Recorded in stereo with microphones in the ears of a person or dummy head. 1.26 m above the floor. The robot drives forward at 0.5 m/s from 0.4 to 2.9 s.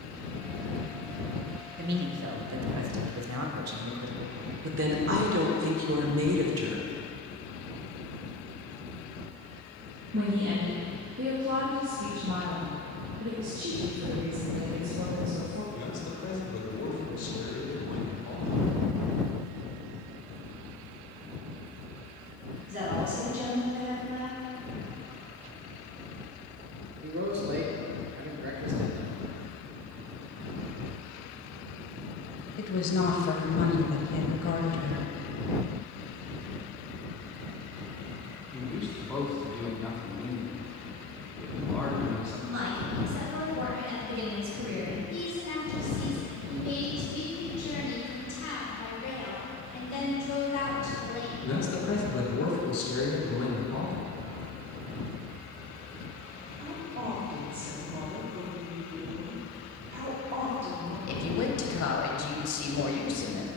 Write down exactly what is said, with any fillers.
The meeting felt that the president was now approaching the equator. But then I don't think you're a native German. When he ended, they applauded his speech mildly, but it was chiefly for the reason that he spoke so focused. That's the president of the world for a story that might Is that also a gentleman that had that? He rose late, having breakfast at It was not for her money that he had regarded her. You used to both to doing nothing meaningful. You are doing something. Mike was at a war at the beginning of his career. Season after season, he made his weekly journey from town by rail and then drove out to the lake. That's the president of the world was scared of going to Paul. How often, said Paula, going to be How often? If you went to college, you'd see more use in it.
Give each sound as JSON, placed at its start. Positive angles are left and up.
{"t": 1.8, "sound": "a man speaking", "side_deg": -55, "distance_m": 0.8}
{"t": 4.6, "sound": "a woman speaking", "side_deg": -65, "distance_m": 0.8}
{"t": 10.1, "sound": "a woman speaking", "side_deg": -65, "distance_m": 1.2}
{"t": 15.7, "sound": "a man speaking", "side_deg": 55, "distance_m": 1.5}
{"t": 22.7, "sound": "a woman speaking", "side_deg": -40, "distance_m": 1.8}
{"t": 27.0, "sound": "a man speaking", "side_deg": -55, "distance_m": 0.9}
{"t": 32.6, "sound": "a woman speaking", "side_deg": 85, "distance_m": 0.7}
{"t": 38.5, "sound": "a man speaking", "side_deg": 0, "distance_m": 1.1}
{"t": 42.5, "sound": "a woman speaking", "side_deg": -80, "distance_m": 2.0}
{"t": 45.1, "sound": "a woman speaking", "side_deg": 60, "distance_m": 1.2}
{"t": 51.4, "sound": "a man speaking", "side_deg": 75, "distance_m": 1.8}
{"t": 56.6, "sound": "a woman speaking", "side_deg": -45, "distance_m": 1.5}
{"t": 61.1, "sound": "a woman speaking", "side_deg": 70, "distance_m": 1.1}